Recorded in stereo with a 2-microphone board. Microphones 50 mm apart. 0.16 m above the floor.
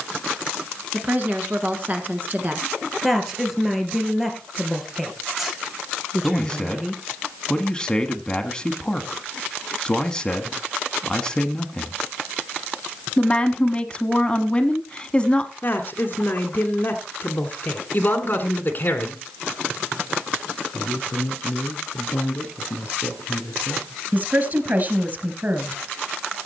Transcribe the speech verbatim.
The prisoners were both sentenced to death. That is my delectable fate. Billy said, what do you say to Battersea Park? So I said, I say nothing. The man who makes war on women is not... That is my delectable fate. Yvonne got into the carriage. Will you permit me to bundle of my four hundred? His first impression was confirmed.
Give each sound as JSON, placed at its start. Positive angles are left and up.
{"t": 0.9, "sound": "a woman speaking", "side_deg": -40, "distance_m": 1.9}
{"t": 3.0, "sound": "a woman speaking", "side_deg": -5, "distance_m": 2.5}
{"t": 6.2, "sound": "a man speaking", "side_deg": 15, "distance_m": 1.2}
{"t": 13.2, "sound": "a woman speaking", "side_deg": 25, "distance_m": 1.1}
{"t": 15.6, "sound": "a woman speaking", "side_deg": 45, "distance_m": 1.6}
{"t": 17.9, "sound": "a man speaking", "side_deg": 40, "distance_m": 1.9}
{"t": 20.7, "sound": "a man speaking", "side_deg": 60, "distance_m": 4.0}
{"t": 24.1, "sound": "a woman speaking", "side_deg": -40, "distance_m": 2.5}